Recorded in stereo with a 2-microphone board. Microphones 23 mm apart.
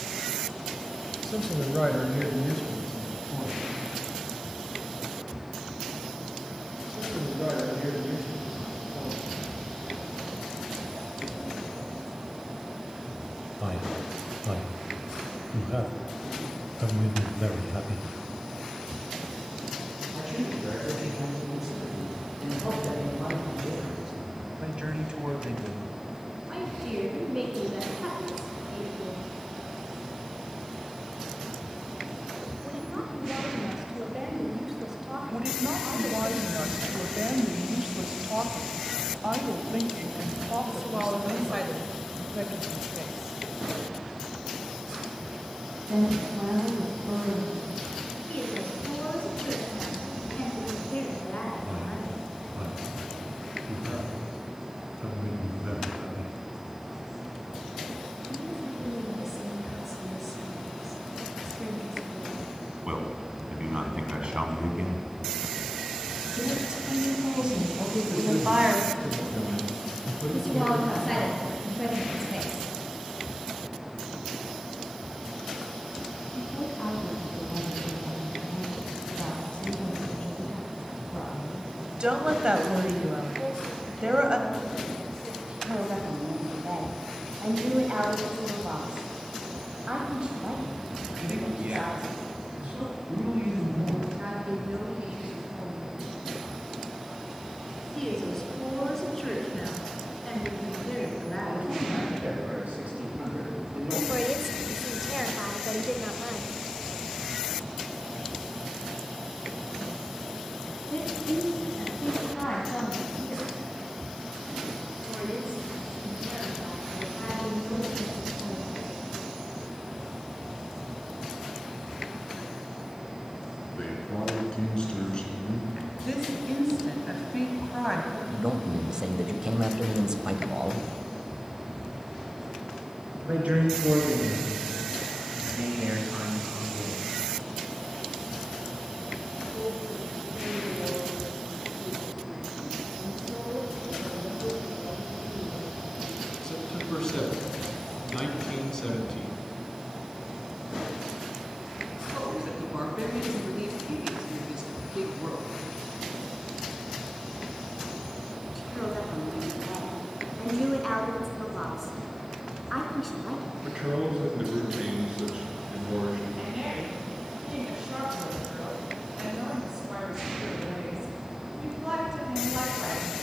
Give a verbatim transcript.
Essentially right or near the instruments in the corner. Essentially right or near the instruments in the corner. Fine, fine. You have. That made me very happy. My journey toward thinking. My dear, you make me very happy. Would it not be wise enough to abandon useless talking, idle thinking, and profitless thinking that is in space? Then the cloud was burning. He is a poor person, and he is very glad for money. That made me very happy. Well, I do not think I shall be again. The fire. Mister Wallace outside it, and put it in his face. Don't let that worry you, Ellen. There are other... I recommend the bed. I drew it out to the box. I can try it. Yeah. So, really even more. I've been really He is as poor as a church now, and would be very glad. For an instant, he seemed terrified, but he did not mind. This is a big car coming. For an instant, he seemed terrified, but he had been looking at his phone. They followed Teamsters. This instant, a faint cry. You don't mean to say that you came after me in spite of all? My journey toward the many air times on the way. September seventh, nineteen seventeen. What was it? The barbarians were these pigs in this big world. I knew it out into the lost. I think she liked it. Patrols of the routines such indoors. And Mary, being a sharp little girl, and knowing the squire's secret ways, replied to him likewise.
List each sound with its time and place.
1.2 s a man speaking: 10° left (ahead or behind), 0.9 m; by 3.6 s 20° left (ahead or behind), 1.9 m
6.9 s a man speaking: 10° right (ahead or behind), 4.5 m
13.6 s a man speaking: 10° right (ahead or behind), 0.9 m
20.1 s a man speaking: 5° right (ahead or behind), 7.5 m
24.6 s a man speaking: 40° right (ahead or behind), 1.6 m
26.5 s a woman speaking: 20° right (ahead or behind), 4 m
32.6 s a woman speaking: 20° right (ahead or behind), 1.1 m
35.3 s a woman speaking: 35° right (ahead or behind), 1.2 m
40.6 s a woman speaking: 15° right (ahead or behind), 0.9 m
45.9 s a woman speaking: 30° right (ahead or behind), 2 m
48.3 s a woman speaking: 70° left (ahead or behind), 3.5 m
51.6 s a man speaking: 50° right (ahead or behind), 3.5 m
58.3 s a woman speaking: centre (ahead or behind), 6 m
62.9 s a man speaking: 40° right (ahead or behind), 2 m
66.4 s a woman speaking: 35° right (ahead or behind), 2 m
67.8 s a man speaking: 45° left (ahead or behind), 1.7 m
70.3 s a woman speaking: 5° left (ahead or behind), 6 m
76.3 s a woman speaking: 55° left (ahead or behind), 1.8 m
82.0 s a woman speaking: 40° right (ahead or behind), 1.5 m
83.4 s a woman speaking: 20° left (ahead or behind), 1.6 m
85.5 s a woman speaking: 50° right (ahead or behind), 1.4 m
91.1 s a man speaking: 80° right, 6.5 m
94.1 s a woman speaking: 70° right (ahead or behind), 4.5 m
98.0 s a woman speaking: 10° left (ahead or behind), 4 m
101.5 s a man speaking: 75° right (ahead or behind), 6 m
104.1 s a woman speaking: 5° right (ahead or behind), 0.9 m
110.7 s a woman speaking: 65° left (ahead or behind), 2 m
115.1 s a woman speaking: 35° right (ahead or behind), 6 m
117.1 s a woman speaking: 40° left (ahead or behind), 3.5 m
123.7 s a man speaking: 40° left (ahead or behind), 4 m
125.8 s a woman speaking: centre (ahead or behind), 2.5 m
128.3 s a man speaking: 30° right (ahead or behind), 1.2 m
133.2 s a man speaking: 75° right (ahead or behind), 3.5 m
139.5 s a woman speaking: 5° right (ahead or behind), 5 m
146.4 s a man speaking: 30° left (ahead or behind), 2.5 m
151.9 s a man speaking: 40° right (ahead or behind), 3.5 m
158.6 s a woman speaking: centre (ahead or behind), 3 m
163.6 s a man speaking: 40° right (ahead or behind), 4 m
166.4 s a woman speaking: 25° right (ahead or behind), 3 m